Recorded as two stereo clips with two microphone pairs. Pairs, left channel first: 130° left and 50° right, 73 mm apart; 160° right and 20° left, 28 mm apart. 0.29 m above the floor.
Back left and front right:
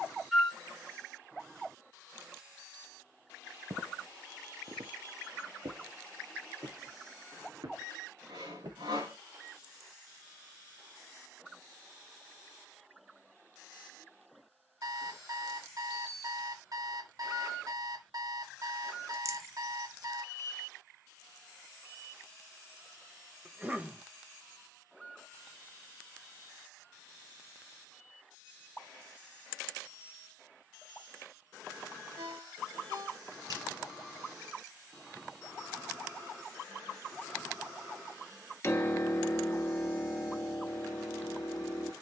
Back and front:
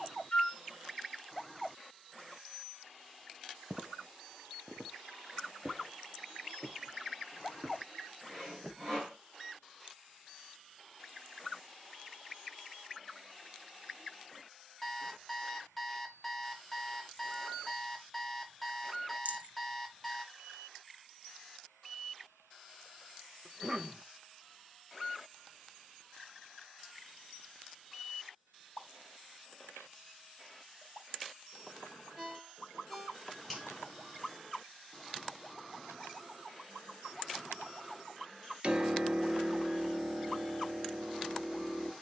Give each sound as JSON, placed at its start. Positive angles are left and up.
{"t": 0.3, "sound": "a flute", "azimuth_deg": -135, "distance_m": 1.5}
{"t": 3.7, "sound": "footsteps", "azimuth_deg": -30, "distance_m": 0.9}
{"t": 8.3, "sound": "sawing", "azimuth_deg": -65, "distance_m": 6.5}
{"t": 14.8, "sound": "an alarm clock", "azimuth_deg": -75, "distance_m": 0.8}
{"t": 19.2, "sound": "a rattle", "azimuth_deg": 0, "distance_m": 0.6}
{"t": 23.4, "sound": "a cough", "azimuth_deg": -15, "distance_m": 0.9}
{"t": 28.8, "sound": "a pop", "azimuth_deg": -150, "distance_m": 2.5}
{"t": 32.2, "sound": "a ringtone", "azimuth_deg": -55, "distance_m": 4.0}
{"t": 33.5, "sound": "a finger snap", "azimuth_deg": -70, "distance_m": 4.5}
{"t": 38.6, "sound": "a piano", "azimuth_deg": 75, "distance_m": 0.8}